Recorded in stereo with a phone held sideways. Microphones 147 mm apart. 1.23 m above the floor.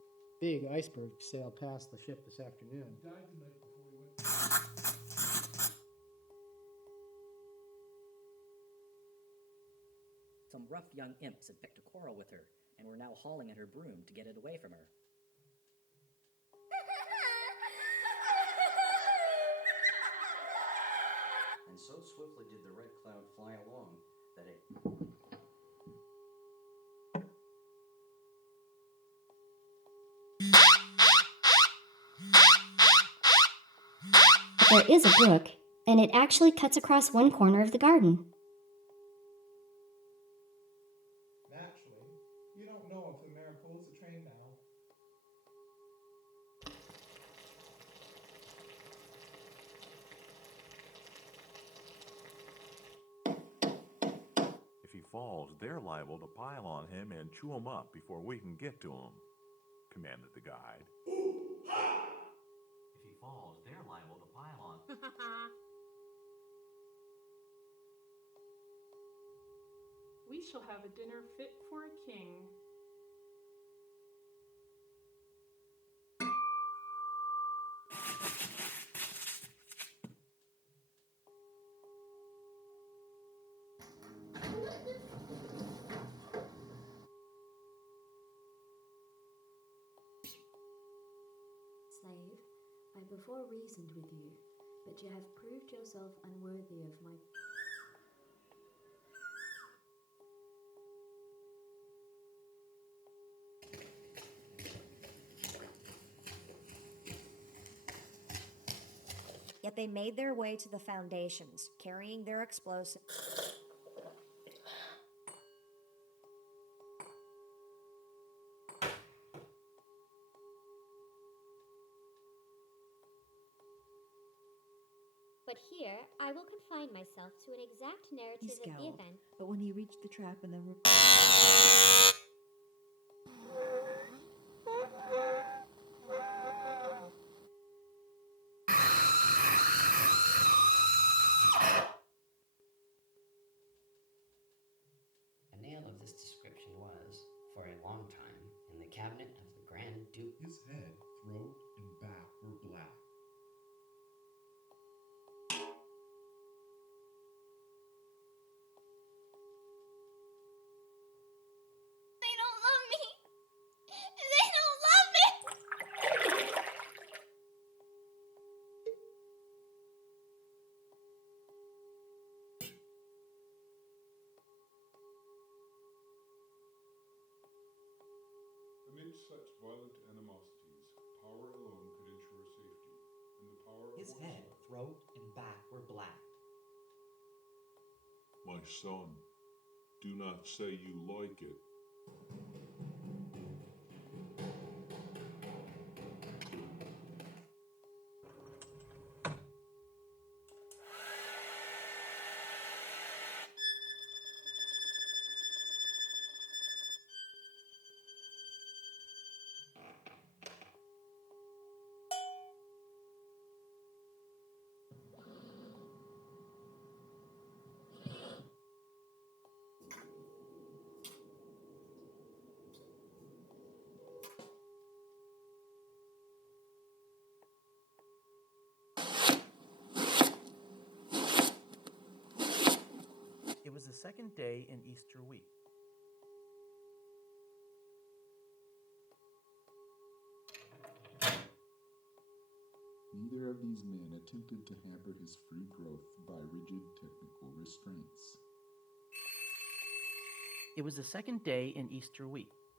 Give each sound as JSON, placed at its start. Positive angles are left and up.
{"t": 0.4, "sound": "a man speaking", "side_deg": 55, "distance_m": 1.1}
{"t": 2.9, "sound": "a man speaking", "side_deg": 0, "distance_m": 6.5}
{"t": 4.2, "sound": "writing", "side_deg": 20, "distance_m": 1.7}
{"t": 10.5, "sound": "a man speaking", "side_deg": -80, "distance_m": 1.2}
{"t": 16.7, "sound": "laughter", "side_deg": -60, "distance_m": 1.2}
{"t": 21.7, "sound": "a man speaking", "side_deg": -20, "distance_m": 8.5}
{"t": 24.7, "sound": "a crack", "side_deg": -80, "distance_m": 1.4}
{"t": 27.1, "sound": "knocking", "side_deg": 50, "distance_m": 0.7}
{"t": 30.4, "sound": "an alarm", "side_deg": 25, "distance_m": 0.8}
{"t": 34.6, "sound": "a woman speaking", "side_deg": -45, "distance_m": 1.0}
{"t": 41.5, "sound": "a woman speaking", "side_deg": -90, "distance_m": 7.5}
{"t": 46.6, "sound": "boiling", "side_deg": -25, "distance_m": 4.0}
{"t": 53.2, "sound": "a thud", "side_deg": -60, "distance_m": 1.1}
{"t": 54.8, "sound": "a man speaking", "side_deg": 15, "distance_m": 0.7}
{"t": 61.1, "sound": "a shout", "side_deg": -85, "distance_m": 6.0}
{"t": 62.9, "sound": "a man speaking", "side_deg": -10, "distance_m": 9.5}
{"t": 64.9, "sound": "laughter", "side_deg": -20, "distance_m": 0.7}
{"t": 70.3, "sound": "a woman speaking", "side_deg": -20, "distance_m": 3.5}
{"t": 76.2, "sound": "a guitar", "side_deg": 15, "distance_m": 4.0}
{"t": 77.9, "sound": "crumpling", "side_deg": 15, "distance_m": 1.6}
{"t": 83.8, "sound": "a sliding door", "side_deg": -25, "distance_m": 0.5}
{"t": 90.2, "sound": "a clunk", "side_deg": -80, "distance_m": 1.5}
{"t": 91.9, "sound": "a woman speaking", "side_deg": 20, "distance_m": 3.5}
{"t": 97.3, "sound": "a bird", "side_deg": 10, "distance_m": 3.0}
{"t": 103.6, "sound": "running footsteps", "side_deg": -75, "distance_m": 9.5}
{"t": 109.6, "sound": "a woman speaking", "side_deg": -55, "distance_m": 0.8}
{"t": 113.1, "sound": "a gasp", "side_deg": -30, "distance_m": 5.0}
{"t": 115.3, "sound": "a chime", "side_deg": -75, "distance_m": 9.5}
{"t": 118.8, "sound": "a door slam", "side_deg": -50, "distance_m": 7.5}
{"t": 125.5, "sound": "a woman speaking", "side_deg": 40, "distance_m": 1.0}
{"t": 128.4, "sound": "a woman speaking", "side_deg": -55, "distance_m": 1.2}
{"t": 130.8, "sound": "a buzzer", "side_deg": 35, "distance_m": 0.5}
{"t": 133.3, "sound": "a squeak", "side_deg": -30, "distance_m": 0.6}
{"t": 138.7, "sound": "a scream", "side_deg": -80, "distance_m": 6.5}
{"t": 145.5, "sound": "a man speaking", "side_deg": -80, "distance_m": 5.0}
{"t": 150.4, "sound": "a man speaking", "side_deg": -80, "distance_m": 6.5}
{"t": 155.5, "sound": "a snare drum", "side_deg": 5, "distance_m": 6.5}
{"t": 162.2, "sound": "crying", "side_deg": -45, "distance_m": 0.9}
{"t": 165.4, "sound": "a splash", "side_deg": -10, "distance_m": 1.4}
{"t": 168.9, "sound": "a cowbell", "side_deg": -45, "distance_m": 1.2}
{"t": 172.6, "sound": "a clunk", "side_deg": -10, "distance_m": 0.9}
{"t": 178.9, "sound": "a man speaking", "side_deg": -55, "distance_m": 5.5}
{"t": 184.0, "sound": "a man speaking", "side_deg": -45, "distance_m": 5.0}
{"t": 188.4, "sound": "a man speaking", "side_deg": 55, "distance_m": 1.6}
{"t": 192.1, "sound": "running footsteps", "side_deg": -60, "distance_m": 2.5}
{"t": 196.4, "sound": "tapping", "side_deg": -85, "distance_m": 9.0}
{"t": 198.2, "sound": "a sliding door", "side_deg": -15, "distance_m": 1.6}
{"t": 200.5, "sound": "a hair dryer", "side_deg": 15, "distance_m": 2.5}
{"t": 203.6, "sound": "a violin", "side_deg": -30, "distance_m": 0.9}
{"t": 207.1, "sound": "a violin", "side_deg": -60, "distance_m": 4.5}
{"t": 209.8, "sound": "a squeak", "side_deg": -50, "distance_m": 3.5}
{"t": 212.1, "sound": "a bell", "side_deg": 40, "distance_m": 0.9}
{"t": 214.9, "sound": "breathing", "side_deg": 25, "distance_m": 1.7}
{"t": 219.8, "sound": "a pop", "side_deg": -55, "distance_m": 10.0}
{"t": 224.4, "sound": "a snare drum", "side_deg": 35, "distance_m": 2.0}
{"t": 229.0, "sound": "chopping", "side_deg": -30, "distance_m": 0.7}
{"t": 233.6, "sound": "a man speaking", "side_deg": 15, "distance_m": 0.8}
{"t": 240.5, "sound": "a microwave", "side_deg": -15, "distance_m": 4.5}
{"t": 243.1, "sound": "a man speaking", "side_deg": 40, "distance_m": 2.0}
{"t": 249.1, "sound": "a phone ringing", "side_deg": -55, "distance_m": 2.5}
{"t": 250.8, "sound": "a man speaking", "side_deg": -10, "distance_m": 0.7}